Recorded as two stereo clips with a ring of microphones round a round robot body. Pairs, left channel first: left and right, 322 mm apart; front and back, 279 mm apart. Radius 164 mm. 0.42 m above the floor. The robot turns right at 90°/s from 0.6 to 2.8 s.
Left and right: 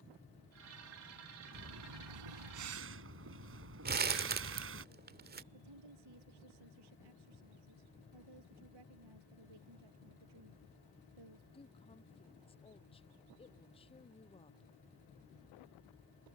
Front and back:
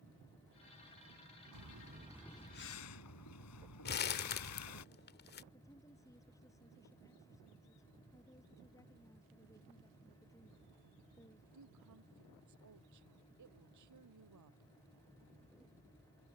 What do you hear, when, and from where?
1.5 s breathing: 155° right; by 4.8 s 40° right
3.9 s crumpling: 40° right
5.5 s a woman speaking: 80° right
11.5 s a woman speaking: 165° left